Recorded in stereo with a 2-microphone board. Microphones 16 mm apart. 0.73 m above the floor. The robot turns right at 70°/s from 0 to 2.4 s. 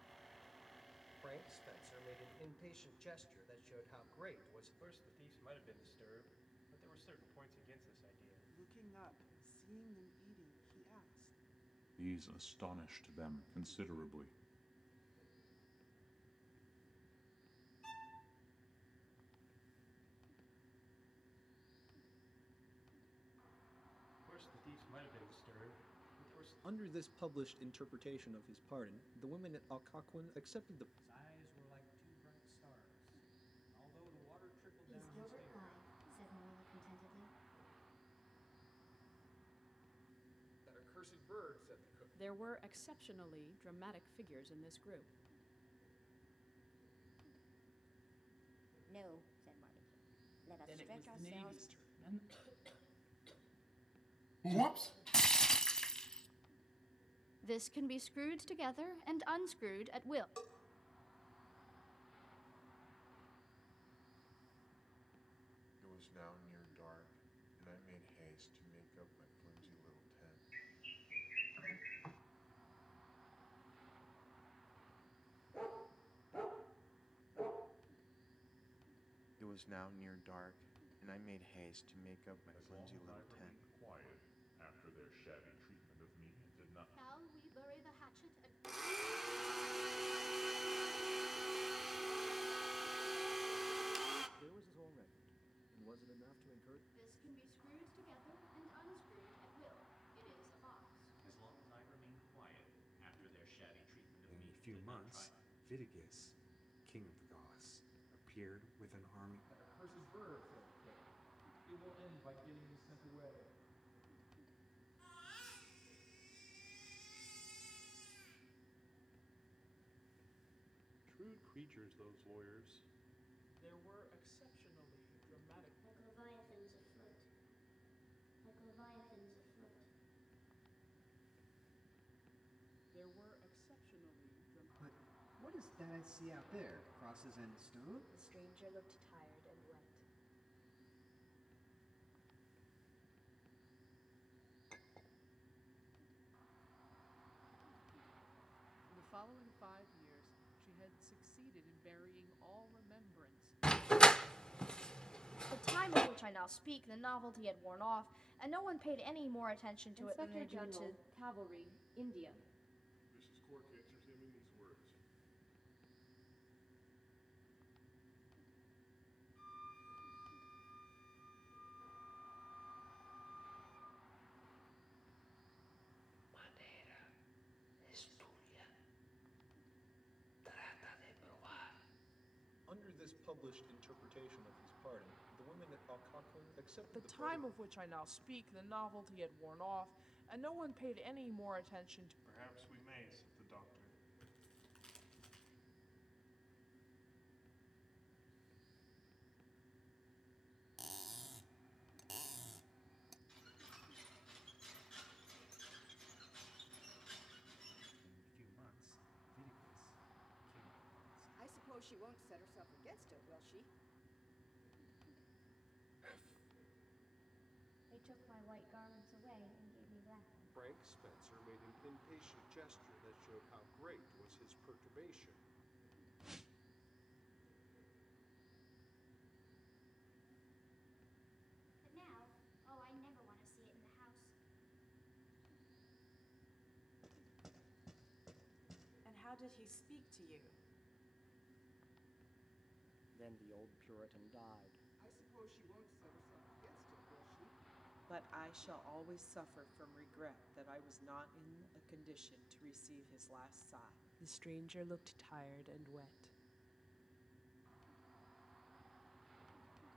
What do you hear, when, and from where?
1.2 s a man speaking: 45° right, 3 m; by 4.7 s 40° left, 3 m
4.8 s a man speaking: 30° left (ahead or behind), 3 m
8.5 s a woman speaking: 65° left (ahead or behind), 1.2 m
12.0 s a man speaking: 25° right (ahead or behind), 0.8 m
17.8 s a violin: 50° left (ahead or behind), 5.5 m
24.3 s a man speaking: 65° left (ahead or behind), 5 m
26.6 s a man speaking: 30° right (ahead or behind), 0.6 m
31.0 s a man speaking: 5° left (ahead or behind), 5.5 m
34.9 s a woman speaking: 50° left (ahead or behind), 5 m
40.7 s a man speaking: 10° left (ahead or behind), 3 m
42.1 s a woman speaking: 5° left (ahead or behind), 0.7 m
48.9 s a woman speaking: 55° right (ahead or behind), 1.1 m
50.7 s a woman speaking: 60° right (ahead or behind), 4 m
52.3 s a cough: 45° left (ahead or behind), 3.5 m
54.4 s breaking glass: 45° left (ahead or behind), 0.9 m
57.4 s a woman speaking: 10° left (ahead or behind), 0.5 m
60.4 s a bell: 70° left (ahead or behind), 3.5 m
65.8 s a man speaking: 45° left (ahead or behind), 3.5 m
70.5 s a bird: 65° left (ahead or behind), 1.3 m
75.5 s a dog barking: 65° left (ahead or behind), 5 m
79.4 s a man speaking: 50° left (ahead or behind), 0.7 m
82.5 s a man speaking: 25° left (ahead or behind), 3.5 m
87.0 s a woman speaking: 50° left (ahead or behind), 2.0 m
88.6 s a blender: 5° right (ahead or behind), 2.5 m
94.4 s a man speaking: 25° left (ahead or behind), 0.8 m
96.9 s a woman speaking: 70° left (ahead or behind), 8 m
101.2 s a man speaking: 85° left, 7 m
104.3 s a man speaking: 10° left (ahead or behind), 1.3 m
109.5 s a man speaking: 20° left (ahead or behind), 7.5 m
115.0 s a baby crying: 60° left (ahead or behind), 7 m
121.1 s a man speaking: 55° right (ahead or behind), 1.5 m
123.6 s a woman speaking: 45° left (ahead or behind), 3.5 m
125.8 s a woman speaking: 80° left, 8.5 m
128.4 s a woman speaking: 80° left, 6.5 m
132.9 s a woman speaking: 30° left (ahead or behind), 1.6 m
134.8 s a man speaking: 65° right (ahead or behind), 4.5 m
138.1 s a woman speaking: 70° right (ahead or behind), 2.5 m
144.7 s a clink: 65° left (ahead or behind), 1.4 m
148.9 s a woman speaking: 60° right (ahead or behind), 0.9 m
153.6 s a dog barking: 60° left (ahead or behind), 0.8 m
155.4 s a woman speaking: 55° left (ahead or behind), 1.0 m
160.0 s a woman speaking: 60° right (ahead or behind), 1.8 m
163.1 s a man speaking: 15° left (ahead or behind), 7.5 m
169.3 s a flute: 55° left (ahead or behind), 5 m
176.3 s whispering: 70° left (ahead or behind), 3.5 m
182.7 s a man speaking: 80° right, 2.5 m
186.8 s a woman speaking: 40° right (ahead or behind), 0.8 m
192.2 s a man speaking: 40° left (ahead or behind), 5 m
194.2 s tearing paper: 65° left (ahead or behind), 3.5 m
200.8 s cutlery clinking: 5° left (ahead or behind), 0.9 m
203.3 s a squeak: 45° left (ahead or behind), 8 m
208.0 s a man speaking: 55° right (ahead or behind), 4 m
211.4 s a woman speaking: 5° left (ahead or behind), 1.6 m
216.0 s whispering: 55° right (ahead or behind), 0.7 m
217.9 s a woman speaking: 65° right (ahead or behind), 4 m
220.6 s a man speaking: 50° right (ahead or behind), 2.5 m
226.2 s a whoosh: 25° right (ahead or behind), 0.9 m
231.8 s a woman speaking: 40° left (ahead or behind), 6 m
237.0 s knocking: 15° right (ahead or behind), 3.5 m
239.1 s a woman speaking: 45° left (ahead or behind), 1.8 m
243.1 s a man speaking: 5° left (ahead or behind), 0.8 m
245.0 s a woman speaking: centre (ahead or behind), 5 m
248.1 s a woman speaking: 45° right (ahead or behind), 1.6 m
254.2 s a woman speaking: 30° right (ahead or behind), 0.7 m